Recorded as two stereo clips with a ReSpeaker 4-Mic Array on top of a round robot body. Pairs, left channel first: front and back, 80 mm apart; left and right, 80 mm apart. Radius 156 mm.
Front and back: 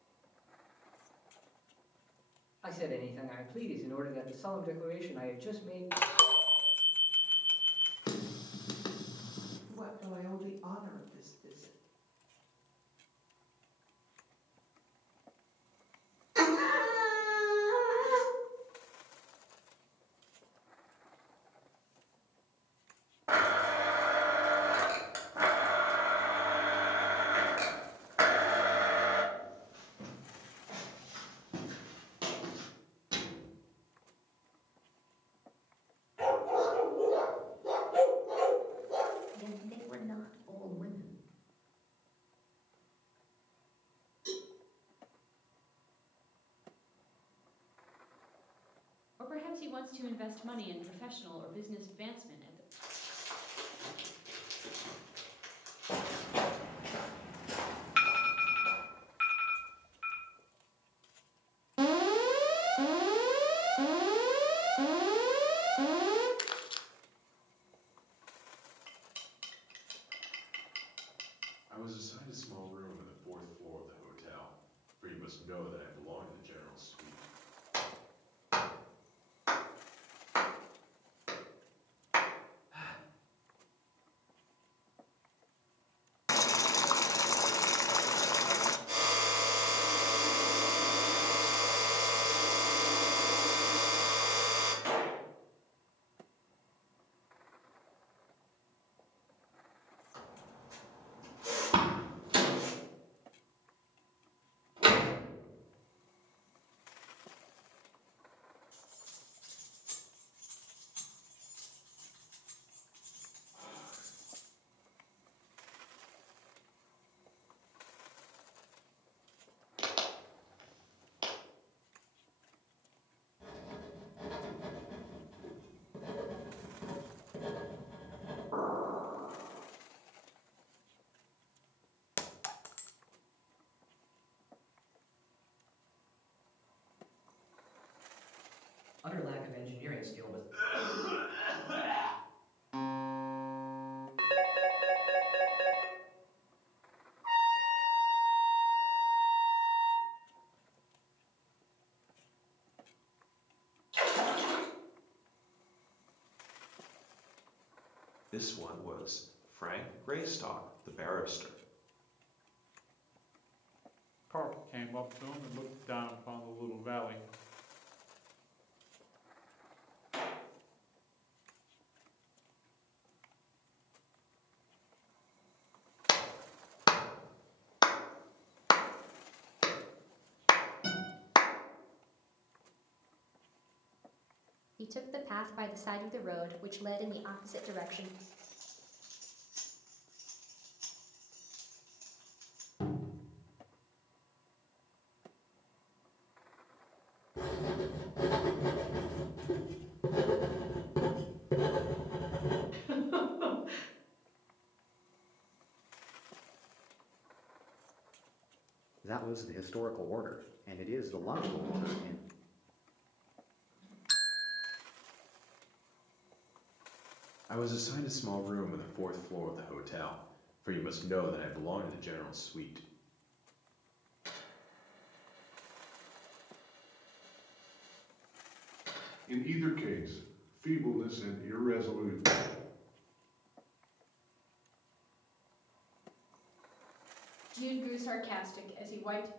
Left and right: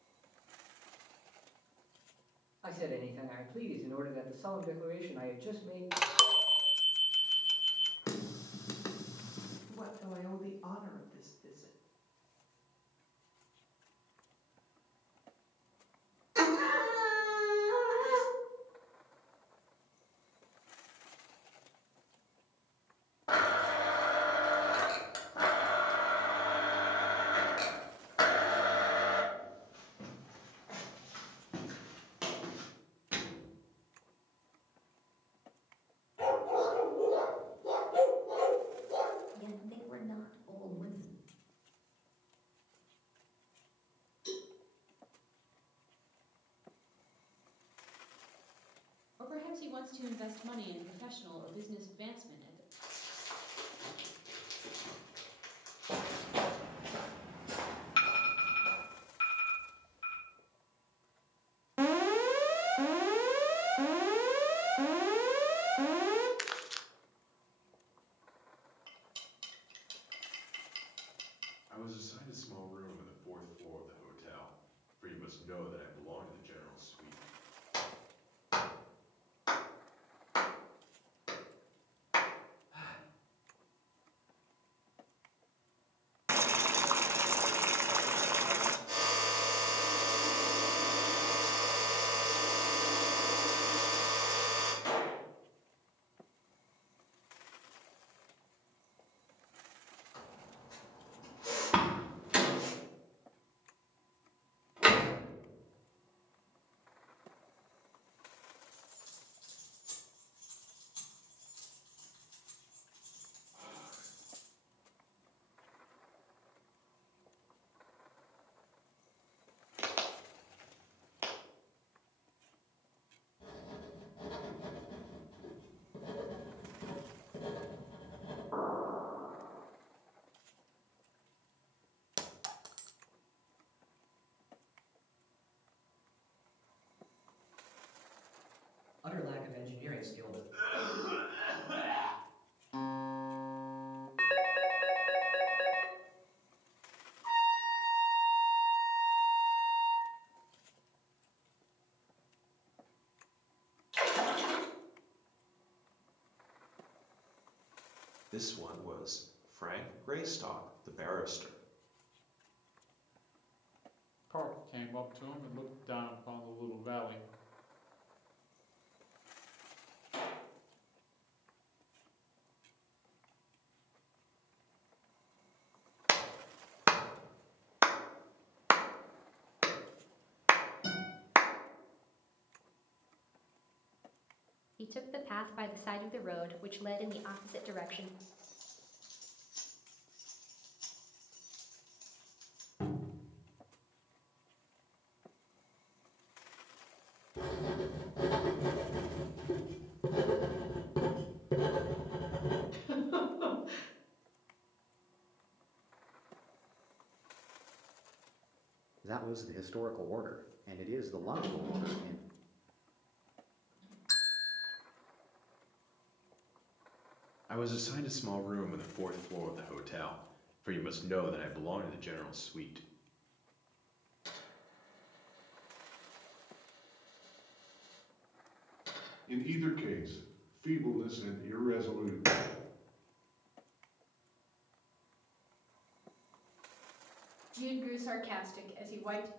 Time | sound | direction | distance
2.6 | a man speaking | 95° right | 2 m
5.9 | a chime | 15° right | 0.7 m
8.1 | a running tap | 35° left | 0.5 m
9.7 | a woman speaking | 145° left | 1.5 m
16.4 | a scream | 135° right | 2.5 m
23.3 | a blender | 125° left | 1.5 m
29.3 | footsteps | 135° left | 3.5 m
33.1 | a microwave | 155° right | 1.1 m
36.2 | a dog barking | 90° left | 4.5 m
39.3 | a woman speaking | 75° left | 2.5 m
44.2 | a cowbell | 120° left | 4 m
49.2 | a woman speaking | 105° right | 1.7 m
52.7 | crumpling | 130° left | 3.5 m
55.9 | footsteps | 65° right | 1.6 m
58.0 | an alarm | 100° left | 2.5 m
61.8 | an alarm | 155° right | 0.8 m
66.4 | crumpling | straight ahead | 0.5 m
68.9 | cutlery clinking | 110° right | 1.2 m
71.7 | a man speaking | 145° left | 3 m
77.7 | a clap | 125° left | 3.5 m
82.7 | a gasp | 85° left | 3.5 m
86.3 | boiling | 40° right | 0.6 m
88.9 | a drill | 135° right | 2.5 m
94.8 | a gunshot | 120° left | 2.5 m
100.1 | a squeak | 130° left | 3 m
101.7 | a door slam | 170° right | 2 m
108.7 | keys jangling | 115° left | 4 m
113.5 | whispering | 60° right | 1.7 m
119.8 | a crack | 155° right | 1.1 m
123.4 | writing | 100° left | 2 m
128.5 | an explosion | 165° right | 2 m
132.2 | a clink | 65° right | 0.6 m
139.0 | a man speaking | 115° right | 3.5 m
140.5 | a cough | 105° right | 2 m
142.7 | a guitar | 100° left | 1.2 m
144.2 | a phone ringing | 165° left | 0.6 m
147.2 | a trumpet | 145° left | 4.5 m
153.9 | a splash | 175° right | 2.0 m
158.3 | a man speaking | 65° right | 1.3 m
164.3 | a man speaking | 65° left | 1.1 m
170.1 | a gunshot | 95° left | 1.2 m
176.1 | a clap | 30° right | 1.0 m
180.8 | a guitar | 105° left | 4 m
184.8 | a woman speaking | 155° left | 1.1 m
188.2 | keys jangling | 120° left | 1.5 m
192.8 | a cupboard door | 35° left | 1.0 m
197.4 | writing | 50° left | 0.6 m
202.7 | a giggle | 115° left | 3 m
209.0 | a man speaking | 55° right | 0.6 m
211.2 | a drawer | 115° right | 1.3 m
214.1 | a bell | 90° left | 0.8 m
217.5 | a man speaking | 10° left | 0.9 m
224.2 | a dropped coin | 120° left | 4.5 m
229.3 | a man speaking | 110° right | 3 m
232.2 | a gunshot | 145° right | 0.6 m
237.5 | a woman speaking | 35° right | 2 m